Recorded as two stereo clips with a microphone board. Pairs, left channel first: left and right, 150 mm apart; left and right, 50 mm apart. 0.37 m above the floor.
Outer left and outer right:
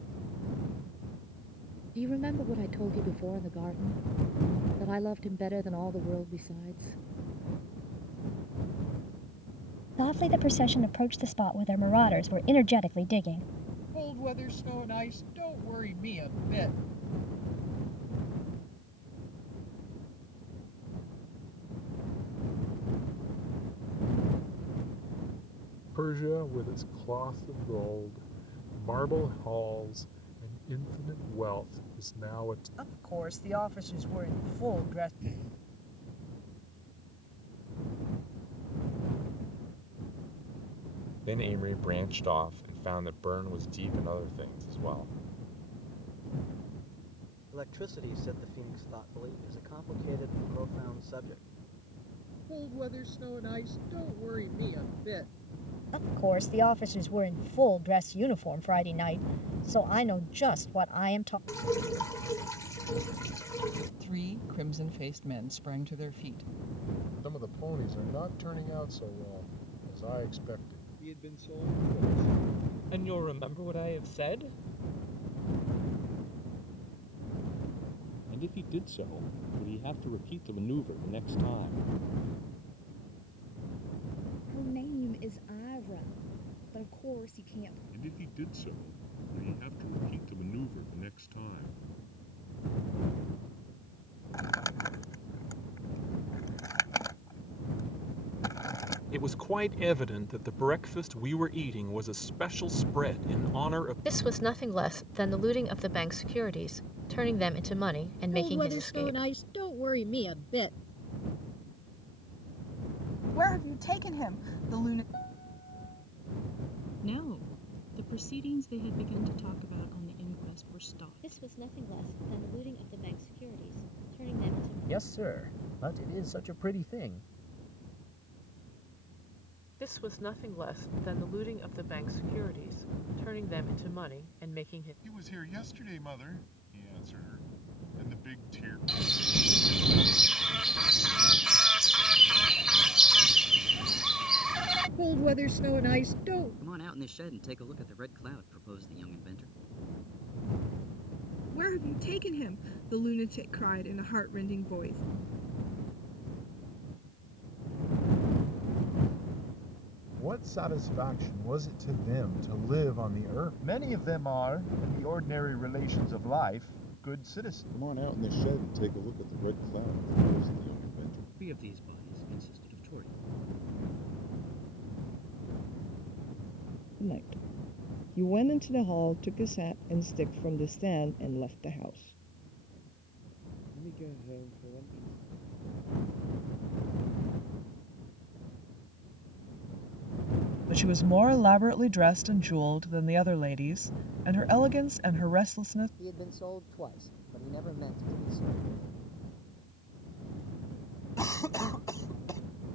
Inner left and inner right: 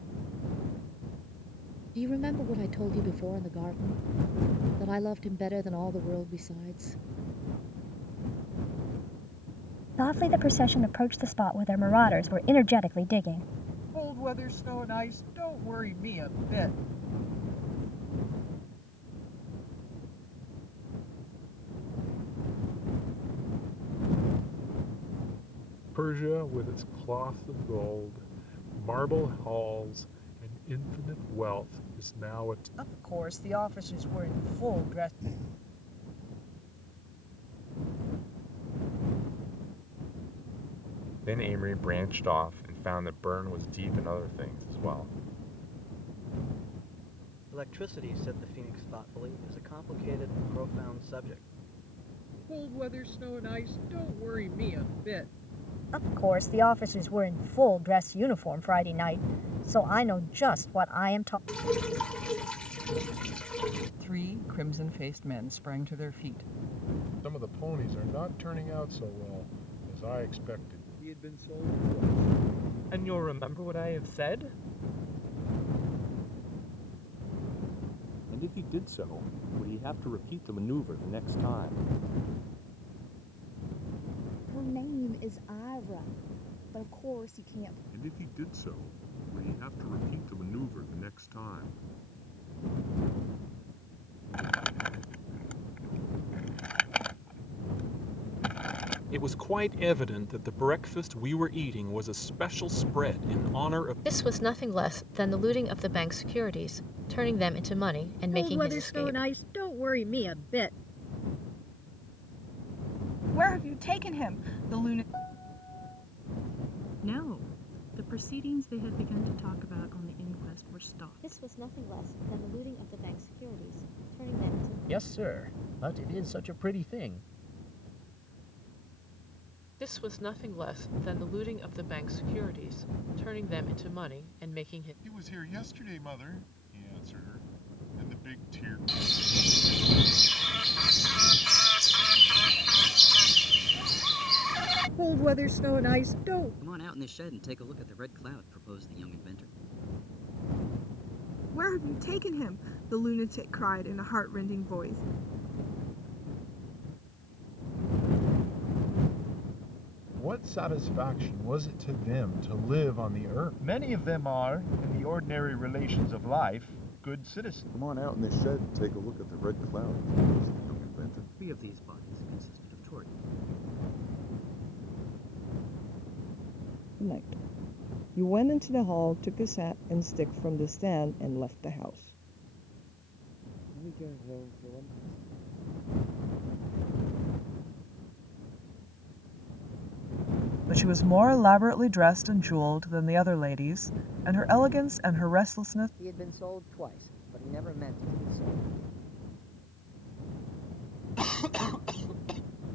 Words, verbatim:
Do you remember what I told you before in the garden? That I loved him better than all the world besides? Softly the procession approached the spot where their marauders were energetically digging. Cold weather, snow and ice don't worry me a bit. Persia, with its cloth of gold, marble halls, and infinite wealth, is now at... Of course, the officers were in full dress. Then Amory branched off and found that Byrne was deep in other things as well. Electricity, said the Phoenix thoughtfully, is a complicated and profound subject. Cold weather, snow and ice don't worry me a bit. Of course, the officers were in full dress uniform Friday night, so I know just what I am talking about. Three crimson-faced men sprang to their feet. Some of the ponies are not turning out so well, as I expected. He had been sold before. And you'll remember what I have said? And if he did so, would he have to repeat the maneuver the next time? Her name is Ira, but of course he can't. And if he did so, would he have to repeat the maneuver the next time? It was quite evident that the breakfast we were eating was a special spread in honor of... This was nothing less than the looting of the bank's securities, turning them into money and making his escape. Cold weather, snow and ice don't worry me a bit. Where have you taken him? The lunatic... No. The proceedings they had begun to talk about on the inquest were stopped. This was nothing less than the looting of the bank's securities, turning them into... Yes, sir. But it is such a pretty thing. This was nothing less than the looting of the bank's securities, turning them into money and making him... He was here yesterday, Mother, he answered her, and the big tear... Cold weather, snow and ice, don't... Come on out in the shed and take a look at the red cloud, proposed the young inventor. Where have you taken him? The lunatic cried in a heart-rending voice. What satisfaction was it to them to live on the earth? Many of them are, in the ordinary relations of life, good citizens. Come on out in the shed and take a look at the red cloud, proposed the young inventor. Three of these bodies consisted of Tories. Night. You went into the hall, took his hat and stick from the stand, and left the house. Let me go home for one minute. But she was more elaborately dressed and jeweled than the other ladies, and her elegance and her restlessness... He had been sold twice, but he never meant to be sold.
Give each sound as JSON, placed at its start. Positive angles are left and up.
{"t": 1.9, "sound": "a woman speaking", "side_deg": -10}
{"t": 10.0, "sound": "a woman speaking", "side_deg": 50}
{"t": 13.9, "sound": "a woman speaking", "side_deg": 60}
{"t": 25.9, "sound": "a man speaking", "side_deg": 30}
{"t": 32.8, "sound": "a woman speaking", "side_deg": -5}
{"t": 35.2, "sound": "an explosion", "side_deg": -75}
{"t": 41.3, "sound": "a man speaking", "side_deg": -40}
{"t": 47.5, "sound": "a man speaking", "side_deg": -25}
{"t": 52.5, "sound": "a woman speaking", "side_deg": -25}
{"t": 55.9, "sound": "a woman speaking", "side_deg": 50}
{"t": 61.5, "sound": "dripping", "side_deg": 20}
{"t": 64.0, "sound": "a woman speaking", "side_deg": -45}
{"t": 67.2, "sound": "a man speaking", "side_deg": 30}
{"t": 71.0, "sound": "a man speaking", "side_deg": 50}
{"t": 72.9, "sound": "a woman speaking", "side_deg": 45}
{"t": 78.3, "sound": "a man speaking", "side_deg": 55}
{"t": 84.5, "sound": "a woman speaking", "side_deg": 75}
{"t": 87.9, "sound": "a man speaking", "side_deg": 65}
{"t": 94.3, "sound": "crumpling", "side_deg": 20}
{"t": 99.1, "sound": "a man speaking", "side_deg": 0}
{"t": 104.0, "sound": "a woman speaking", "side_deg": 5}
{"t": 108.3, "sound": "a woman speaking", "side_deg": 35}
{"t": 113.3, "sound": "a woman speaking", "side_deg": 25}
{"t": 115.1, "sound": "a piano", "side_deg": 85}
{"t": 117.0, "sound": "a woman speaking", "side_deg": 40}
{"t": 121.2, "sound": "a woman speaking", "side_deg": 55}
{"t": 124.9, "sound": "a man speaking", "side_deg": 20}
{"t": 129.8, "sound": "a woman speaking", "side_deg": 15}
{"t": 135.0, "sound": "a man speaking", "side_deg": 0}
{"t": 138.9, "sound": "a bird", "side_deg": -5}
{"t": 145.0, "sound": "a woman speaking", "side_deg": -60}
{"t": 146.6, "sound": "a man speaking", "side_deg": -5}
{"t": 151.5, "sound": "a woman speaking", "side_deg": 70}
{"t": 160.2, "sound": "a man speaking", "side_deg": -25}
{"t": 163.6, "sound": "a man speaking", "side_deg": 25}
{"t": 167.7, "sound": "a man speaking", "side_deg": 60}
{"t": 171.4, "sound": "a man speaking", "side_deg": -75}
{"t": 177.0, "sound": "a woman speaking", "side_deg": 55}
{"t": 183.7, "sound": "a man speaking", "side_deg": 75}
{"t": 190.7, "sound": "a woman speaking", "side_deg": -60}
{"t": 196.0, "sound": "a man speaking", "side_deg": 30}
{"t": 201.2, "sound": "a cough", "side_deg": 20}